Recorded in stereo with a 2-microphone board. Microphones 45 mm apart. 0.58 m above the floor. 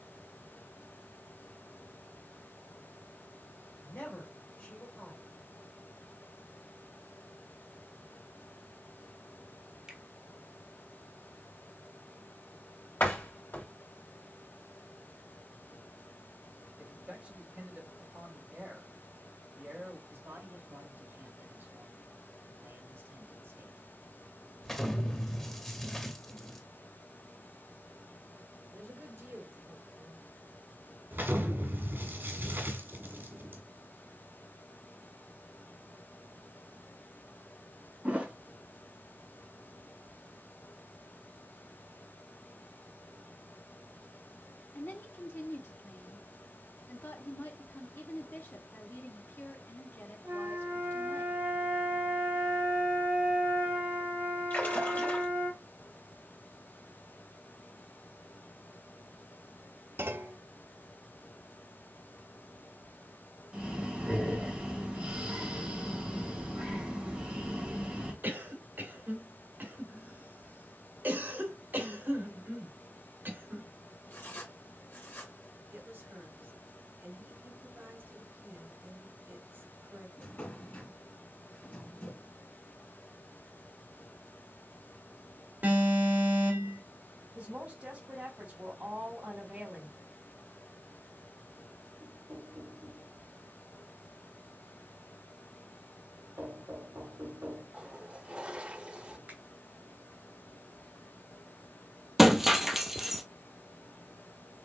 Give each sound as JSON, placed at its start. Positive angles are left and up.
{"t": 3.8, "sound": "a man speaking", "side_deg": 45, "distance_m": 2.0}
{"t": 9.9, "sound": "a finger snap", "side_deg": -20, "distance_m": 1.1}
{"t": 13.0, "sound": "a door slam", "side_deg": 50, "distance_m": 2.0}
{"t": 16.8, "sound": "a man speaking", "side_deg": -30, "distance_m": 3.5}
{"t": 20.1, "sound": "a man speaking", "side_deg": -70, "distance_m": 2.5}
{"t": 24.6, "sound": "an explosion", "side_deg": 10, "distance_m": 1.1}
{"t": 28.7, "sound": "a woman speaking", "side_deg": -70, "distance_m": 3.0}
{"t": 31.1, "sound": "an explosion", "side_deg": -60, "distance_m": 1.4}
{"t": 38.0, "sound": "a thud", "side_deg": -30, "distance_m": 3.5}
{"t": 44.8, "sound": "a woman speaking", "side_deg": 55, "distance_m": 1.1}
{"t": 50.2, "sound": "a flute", "side_deg": -70, "distance_m": 3.0}
{"t": 54.5, "sound": "a splash", "side_deg": 45, "distance_m": 2.0}
{"t": 60.0, "sound": "a clunk", "side_deg": -60, "distance_m": 0.5}
{"t": 63.5, "sound": "breathing", "side_deg": -20, "distance_m": 2.5}
{"t": 68.2, "sound": "a cough", "side_deg": -50, "distance_m": 1.8}
{"t": 74.1, "sound": "writing", "side_deg": 60, "distance_m": 2.0}
{"t": 75.7, "sound": "a woman speaking", "side_deg": -55, "distance_m": 2.5}
{"t": 80.2, "sound": "a drawer", "side_deg": 40, "distance_m": 2.0}
{"t": 85.6, "sound": "an alarm", "side_deg": -45, "distance_m": 2.0}
{"t": 87.3, "sound": "a woman speaking", "side_deg": -35, "distance_m": 3.5}
{"t": 92.0, "sound": "knocking", "side_deg": -65, "distance_m": 1.3}
{"t": 97.7, "sound": "a toilet flushing", "side_deg": -30, "distance_m": 0.5}
{"t": 99.3, "sound": "a finger snap", "side_deg": -40, "distance_m": 4.0}
{"t": 102.2, "sound": "breaking glass", "side_deg": -5, "distance_m": 0.6}